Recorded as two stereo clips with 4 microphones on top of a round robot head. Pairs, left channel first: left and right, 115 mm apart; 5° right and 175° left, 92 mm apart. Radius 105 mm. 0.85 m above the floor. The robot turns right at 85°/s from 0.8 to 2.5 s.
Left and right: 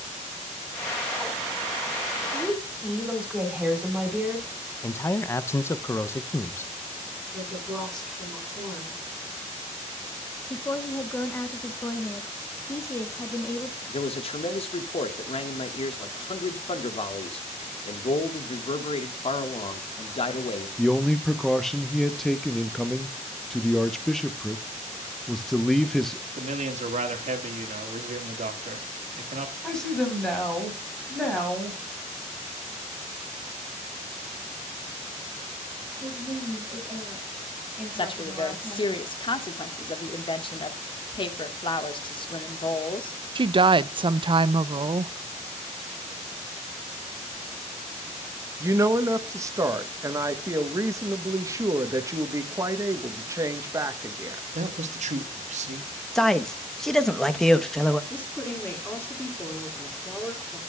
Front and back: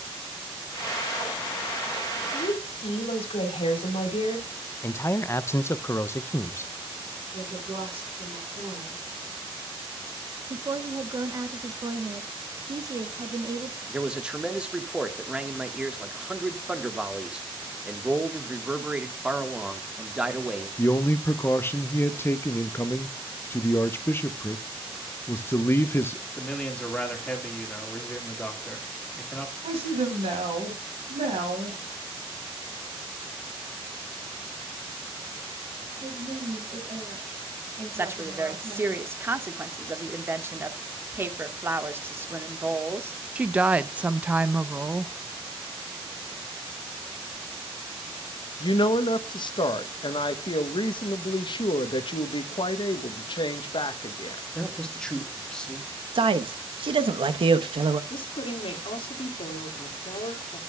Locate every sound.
2.3 s a woman speaking: 25° right, 2.5 m; by 4.5 s 10° right, 2.5 m
4.8 s a man speaking: 40° left, 0.6 m
7.3 s a woman speaking: 175° left, 8.5 m
10.5 s a woman speaking: 150° left, 1.0 m
13.9 s a man speaking: 95° left, 1.4 m
20.8 s a man speaking: 5° left, 0.7 m
26.4 s a man speaking: 85° right, 1.8 m
29.6 s a woman speaking: 175° left, 6.5 m
36.0 s a woman speaking: 170° right, 7 m
37.9 s a woman speaking: 115° left, 1.4 m
43.4 s a woman speaking: 115° right, 0.5 m
48.6 s a woman speaking: 30° right, 0.9 m
54.5 s a man speaking: 85° right, 1.4 m
56.1 s a man speaking: 175° left, 1.0 m
58.1 s a woman speaking: 15° left, 2.5 m